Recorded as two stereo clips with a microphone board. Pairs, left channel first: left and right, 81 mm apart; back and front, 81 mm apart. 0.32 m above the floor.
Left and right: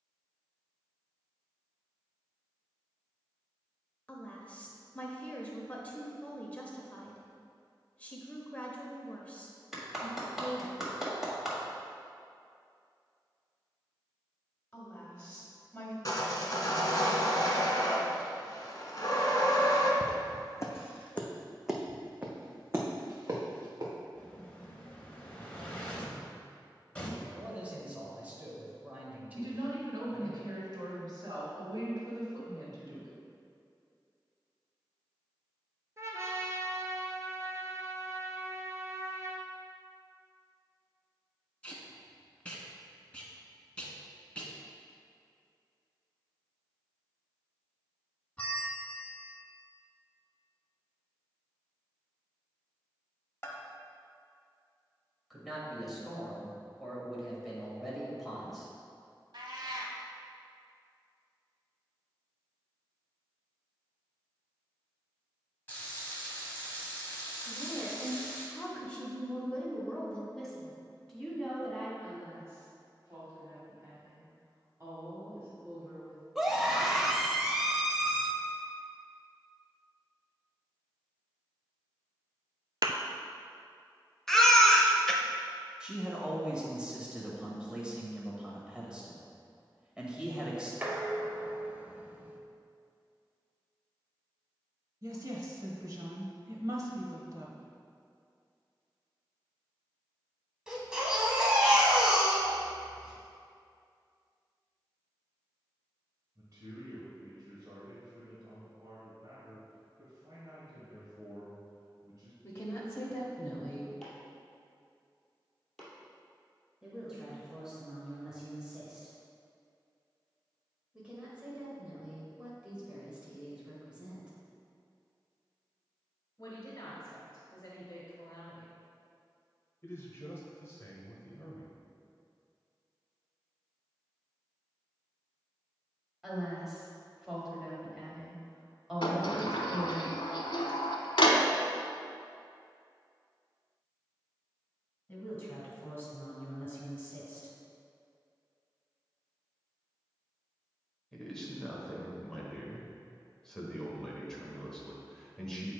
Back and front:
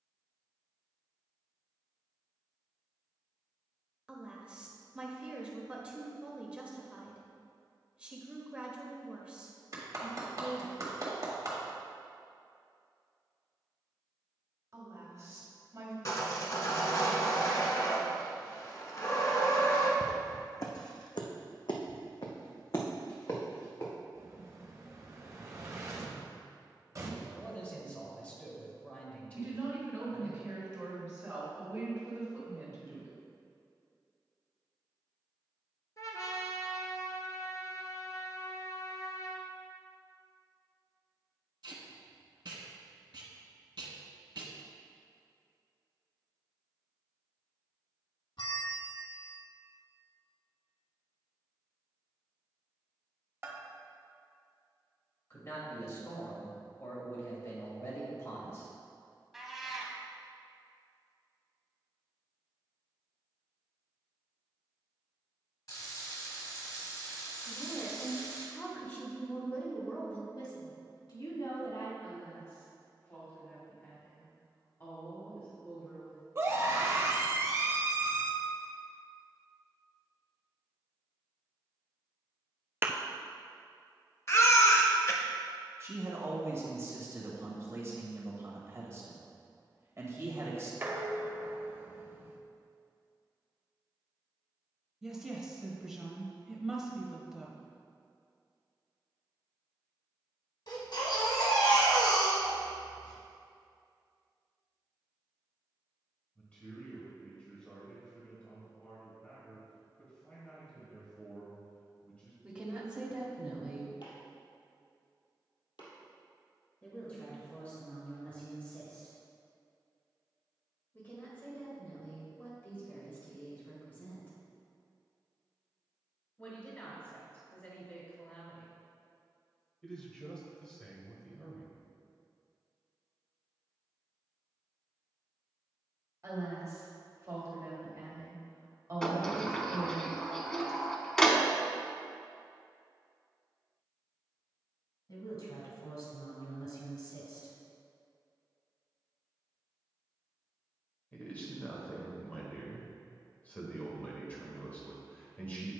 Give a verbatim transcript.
Alas, my fears were but too fully justified. She grew gradually worse, and fell ill. Alas, my No others in saw, I stood with grinding teeth. He did not even open the carriage door himself, but waited for the footman to do it. Could not be a storm, or it would have been already upon us. Liz, how could she do more good in the world than... Listen, do you know that I... Alas, faltered Happy Happy, all is over with... She had always insisted upon placing him upon a pedestal, and he had ex- Yes, yes, said Prejean. It must be looked up. Material creatures are infinite on the part of matter, but finite in their form, which is... We cannot say definitely. They will try to force them on you unless you insist. We cannot say definitely what these various deities represent. What you did not expect was any big calamity. It is just the same with the army. Alas, faltered Appy Appy, all is over. They will try to force them on you unless you insist. It is nothing, my dear, said the old lady tremulously, and she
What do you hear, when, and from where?
4.1 s a woman speaking: 50° left, 0.9 m
9.7 s a clap: 5° right, 1.5 m
14.7 s a woman speaking: 25° left, 1.6 m
16.1 s sawing: 135° left, 1.2 m
20.0 s footsteps: 125° left, 1.2 m; by 23.9 s 130° right, 2 m
24.1 s an explosion: 20° left, 1.1 m
27.2 s a man speaking: 135° right, 1.4 m
29.3 s a woman speaking: 65° right, 2 m
36.0 s a trumpet: 140° right, 0.7 m
41.6 s tape being pulled: 15° left, 1.0 m
48.4 s a bell: 160° left, 1.0 m
53.4 s a bell: 45° left, 1.0 m
55.3 s a man speaking: 175° right, 1.8 m
59.3 s a cat meowing: 90° right, 1.0 m
65.7 s frying: 155° left, 1.5 m
67.5 s a woman speaking: 145° left, 1.5 m
70.3 s a woman speaking: 175° left, 2.5 m
72.0 s a woman speaking: 130° right, 2.5 m
76.3 s a scream: 5° right, 1.1 m
82.8 s a thud: 65° right, 0.6 m
84.3 s a baby crying: 170° left, 0.6 m
85.8 s a man speaking: 20° right, 1.3 m
90.8 s dishes clattering: 40° right, 0.6 m
95.0 s a woman speaking: 85° right, 1.3 m
100.7 s a baby crying: 170° right, 1.5 m
106.3 s a man speaking: 120° right, 1.7 m
112.4 s a woman speaking: 65° left, 1.0 m
114.0 s chopping: 170° left, 2 m
116.8 s a woman speaking: 155° right, 1.4 m
120.9 s a woman speaking: 155° right, 1.7 m
126.4 s a woman speaking: 125° left, 1.2 m
129.8 s a man speaking: 100° left, 1.3 m
136.2 s a woman speaking: 5° right, 1.9 m
139.0 s a sliding door: 95° left, 0.7 m
145.1 s a woman speaking: 155° left, 2 m
151.1 s a man speaking: 160° left, 1.2 m